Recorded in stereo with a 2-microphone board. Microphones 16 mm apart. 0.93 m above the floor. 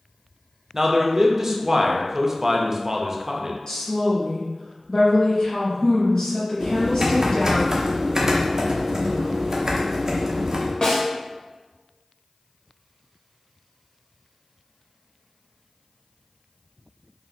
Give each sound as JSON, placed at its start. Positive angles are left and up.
{"t": 0.7, "sound": "a man speaking", "side_deg": -30, "distance_m": 0.6}
{"t": 3.7, "sound": "a woman speaking", "side_deg": 60, "distance_m": 1.4}
{"t": 6.6, "sound": "typing on a keyboard", "side_deg": -35, "distance_m": 0.7}
{"t": 10.8, "sound": "a snare drum", "side_deg": 50, "distance_m": 1.1}